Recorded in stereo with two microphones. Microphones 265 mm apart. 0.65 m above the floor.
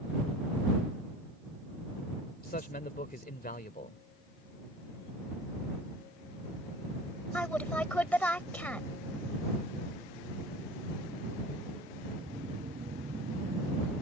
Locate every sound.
2.4 s a man speaking: 35° left (ahead or behind)
7.3 s a woman speaking: 5° left (ahead or behind)
12.3 s a whoosh: 40° right (ahead or behind)